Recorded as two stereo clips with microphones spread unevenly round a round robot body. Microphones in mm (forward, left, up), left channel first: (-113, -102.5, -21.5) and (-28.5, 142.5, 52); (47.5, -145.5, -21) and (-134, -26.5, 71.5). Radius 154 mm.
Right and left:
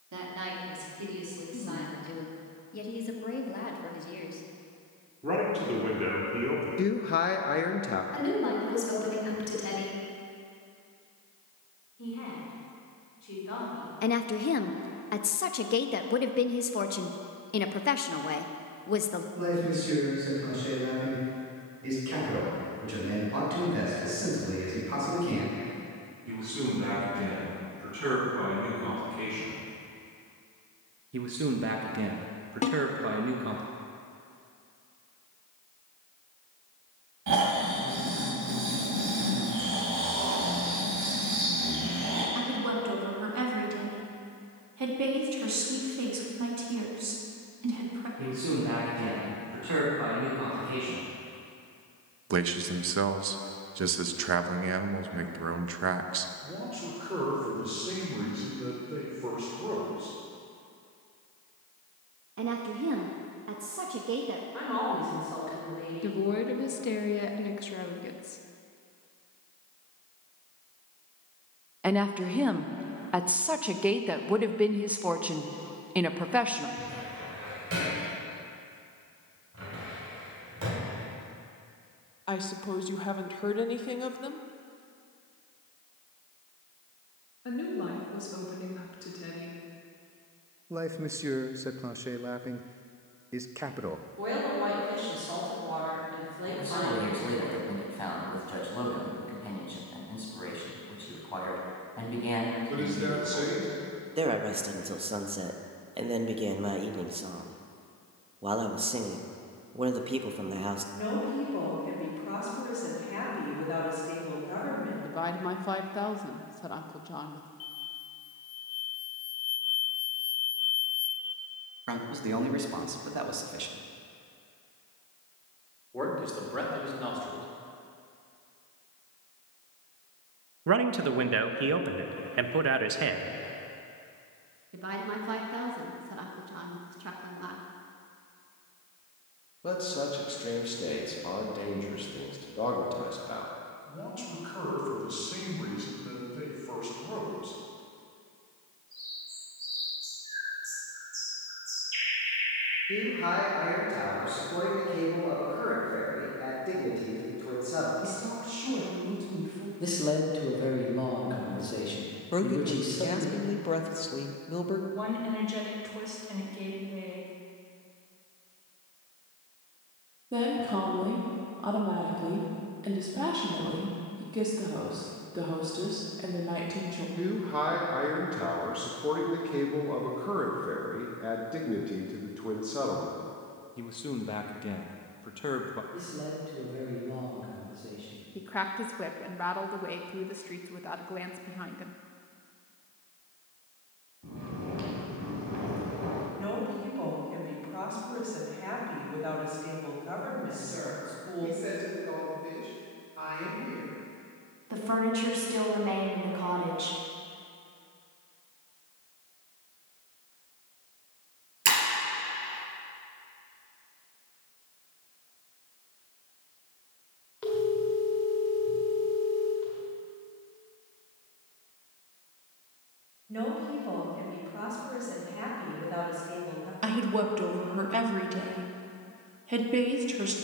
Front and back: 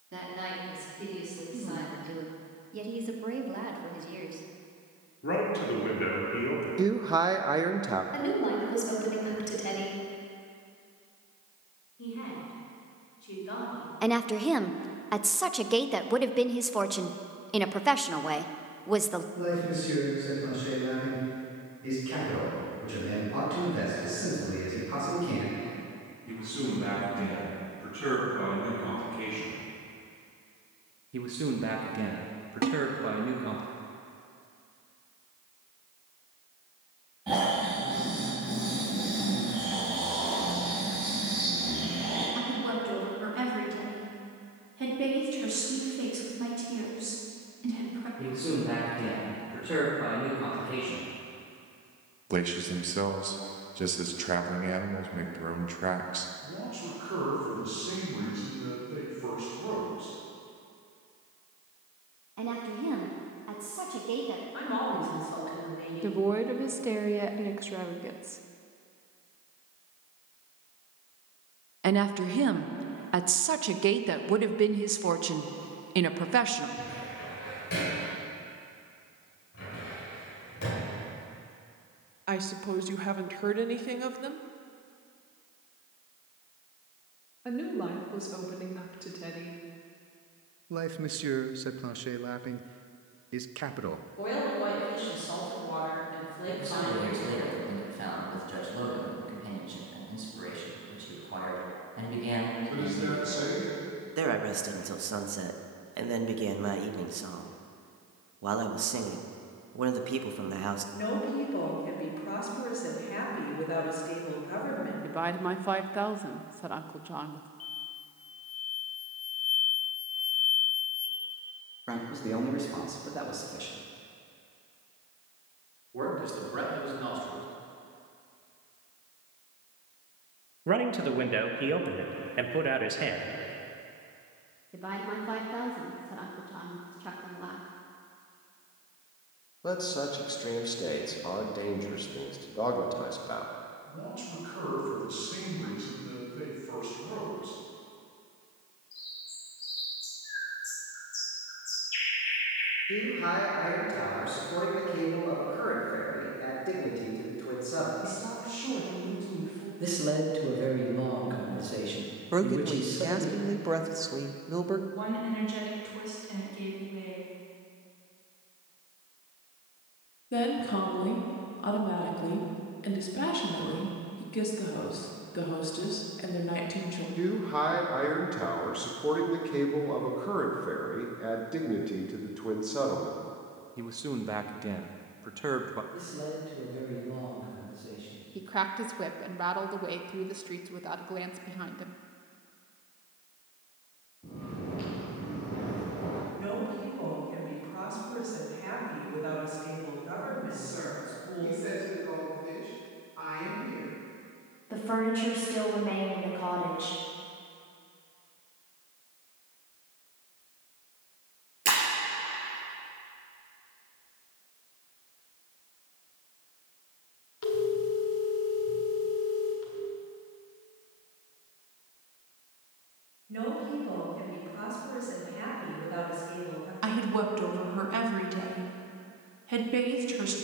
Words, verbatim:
That night was hideously He will never silent. do it. Yet he is a brave lad for his years. Run to the window, he opened. Two high iron tap. A new light was opening up to Teddy. He had two gone. And after him, at such a gate that would have been his fortune, in a professional way, was the life, monsieur, said Planchet, laughing, is capital, which a man ought to invest as sensibly as he possibly can. He was soon back again, perturbed by a new complication. He was soon back again, perturbed by a new complication. Had bathed her sweet face with my tears, and had prepared. He was soon back again, perturbed by a new complication. Glaciers themselves, just as traveling animals make their own tracks. Walks recur for the same reason that they first rose. And after him, at such a gate that I'm always insulted the lady. Devoid of hysteria and extravagance. And after him, at such a gate that would have been his fortune, in a professional. I suppose you haven't heard anything of them? A new life was opening up to Teddy. Life, monsieur, said Planchet, laughing, is capital. Boil the white fish in salted water and flake fine. Several years later, Lincoln found with Judge Logan the companionship and inspiration which he required, and began. What does that say? There I rested until sunset, and then began my evening song. While I was singing, one of the people from the house. No people can be prosperous and happy without a stable government. Divide my five thousand, said Uncle John. Frank was the only response, but that was sufficient. Work is the breath of his nostrils. Running to the window, he opened it and put out his hand. Divide my five thousand, said Uncle John with a chuckling laugh. Let such extreme states are dangerous things to dogmatize about. Wants recur for the same reason that they first rose. Two high iron towers supporting the cable of a current ferry at dignity to the twin suns. He stopped short of meeting. This led to a very long conversation. Brokenly, gaspingly, breathlessly, Milburn. One energetic twist and it gave way. Then calmly, automatically, and dispassionately, he kissed the host, the hostess, and their nineteen children. Two high iron towers supporting the cable of a current ferry add dignity to the twin settlement. He was soon back again, perturbed by. This led to a very long conversation. He cracked his whip and rattled away through the streets without a glance behind him. No people can be prosperous and happy without a stable government, sir. He said to the goldfish, I am here. The furniture still remained in the cottage. No people can be prosperous and happy without a stable government. I had wept over her every day, had bathed her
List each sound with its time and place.
0.1 s a woman speaking: 90° left, 2.0 m; by 2.1 s 70° left, 3 m
1.5 s a woman speaking: 150° right, 1.5 m
5.2 s a man speaking: straight ahead, 1.7 m
6.8 s a man speaking: 125° right, 0.5 m
8.1 s a woman speaking: 80° right, 2.5 m
12.0 s a woman speaking: 55° right, 3 m
14.0 s a woman speaking: 100° right, 0.6 m
19.4 s a man speaking: 100° left, 4 m
26.2 s a man speaking: 75° left, 4.5 m
31.1 s a man speaking: 105° left, 0.7 m
32.6 s a snare drum: 175° right, 1.0 m
37.3 s snoring: 75° left, 2.5 m
42.4 s a woman speaking: 90° left, 1.9 m
48.2 s a man speaking: 70° left, 2 m
52.3 s a man speaking: 75° left, 0.6 m
56.4 s a man speaking: 140° left, 2 m
62.4 s a woman speaking: 115° left, 0.8 m
64.5 s a woman speaking: 20° right, 3 m
66.0 s a woman speaking: 120° right, 0.7 m
71.8 s a woman speaking: 175° left, 0.6 m
76.8 s a cupboard door: 20° left, 2 m
82.3 s a woman speaking: 155° right, 0.7 m
87.5 s a woman speaking: 115° right, 1.5 m
90.7 s a man speaking: 165° left, 0.5 m
94.2 s a woman speaking: 15° left, 2.5 m
96.5 s a man speaking: 170° left, 4 m
102.7 s a man speaking: 115° left, 2.5 m
104.2 s a man speaking: 145° left, 0.8 m
110.9 s a woman speaking: 50° right, 1.9 m
115.0 s a woman speaking: 95° right, 0.5 m
117.6 s an explosion: 95° right, 1.0 m
121.9 s a man speaking: 55° left, 1.0 m
125.9 s a man speaking: 170° left, 3 m
130.7 s a man speaking: 80° left, 0.6 m
134.7 s a woman speaking: 40° left, 0.9 m
139.6 s a man speaking: 65° right, 1.2 m
143.9 s a man speaking: 160° left, 4.5 m
148.9 s a bird: 5° left, 2.0 m
152.9 s a man speaking: 45° right, 2.5 m
158.0 s a woman speaking: 40° left, 3 m
159.8 s a man speaking: 175° right, 1.7 m
162.3 s a woman speaking: 115° right, 0.8 m
164.9 s a woman speaking: 150° left, 3.5 m
170.3 s a woman speaking: 10° right, 1.3 m
177.2 s a man speaking: 50° right, 1.0 m
183.8 s a man speaking: 115° right, 0.6 m
185.9 s a man speaking: 140° left, 2 m
188.3 s a woman speaking: 115° right, 0.6 m
194.2 s snoring: 45° left, 2.0 m
196.3 s a woman speaking: 155° left, 4.5 m
200.5 s a woman speaking: 125° left, 3.5 m
204.7 s a woman speaking: 35° left, 1.7 m
211.7 s breaking glass: 85° left, 4 m
217.4 s a phone ringing: 25° right, 1.4 m
223.3 s a woman speaking: 150° left, 4.5 m
226.8 s a woman speaking: 140° left, 1.3 m